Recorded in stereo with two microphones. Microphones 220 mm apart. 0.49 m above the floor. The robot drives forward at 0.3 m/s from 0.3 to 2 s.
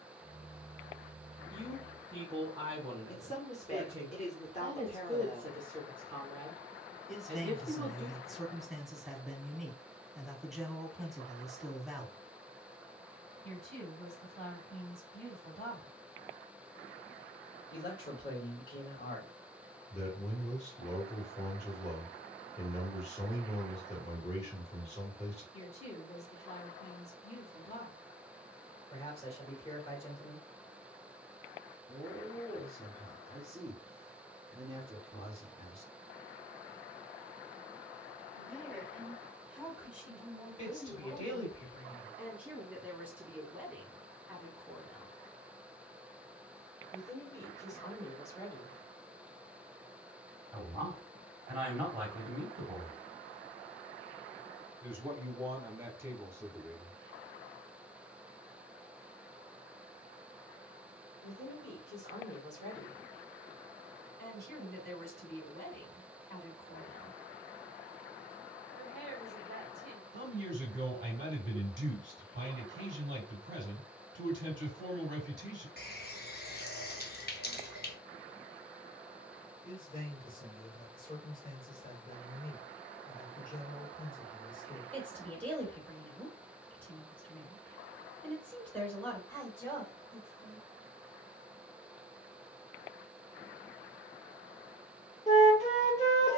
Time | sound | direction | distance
1.5 | a man speaking | 15° right (ahead or behind) | 0.9 m
3.1 | a woman speaking | 30° left (ahead or behind) | 0.8 m
4.6 | a woman speaking | 5° left (ahead or behind) | 0.9 m
7.1 | a man speaking | centre (ahead or behind) | 0.7 m
13.4 | a woman speaking | 5° left (ahead or behind) | 2.5 m
17.7 | a man speaking | 40° left (ahead or behind) | 1.3 m
19.9 | a man speaking | 30° left (ahead or behind) | 1.4 m
25.5 | a woman speaking | 30° left (ahead or behind) | 1.0 m
28.9 | a man speaking | 25° left (ahead or behind) | 1.5 m
31.9 | a man speaking | 25° right (ahead or behind) | 1.4 m
38.3 | a woman speaking | 5° right (ahead or behind) | 2.0 m
40.6 | a woman speaking | 35° left (ahead or behind) | 1.8 m
42.2 | a woman speaking | 5° right (ahead or behind) | 0.9 m
46.9 | a woman speaking | 15° left (ahead or behind) | 1.5 m
50.5 | a man speaking | 10° right (ahead or behind) | 2 m
54.8 | a man speaking | 10° right (ahead or behind) | 0.8 m
61.2 | a woman speaking | 50° left (ahead or behind) | 1.3 m
64.2 | a woman speaking | 15° left (ahead or behind) | 2 m
68.8 | a woman speaking | 30° left (ahead or behind) | 1.6 m
70.1 | a man speaking | 50° left (ahead or behind) | 2 m
75.8 | a running tap | 45° left (ahead or behind) | 0.6 m
79.6 | a man speaking | 40° left (ahead or behind) | 1.7 m
84.9 | a woman speaking | 10° left (ahead or behind) | 2.0 m
89.3 | a woman speaking | 10° left (ahead or behind) | 1.8 m
95.3 | a flute | 30° left (ahead or behind) | 0.8 m